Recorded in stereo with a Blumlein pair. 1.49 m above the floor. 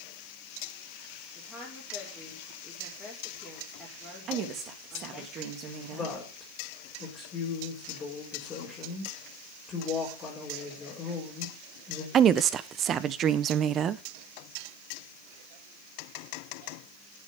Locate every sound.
1.4 s a woman speaking: 15° left, 4.5 m
4.3 s a woman speaking: 30° right, 2.5 m
5.9 s a woman speaking: 25° left, 5 m
12.1 s a woman speaking: 30° right, 0.7 m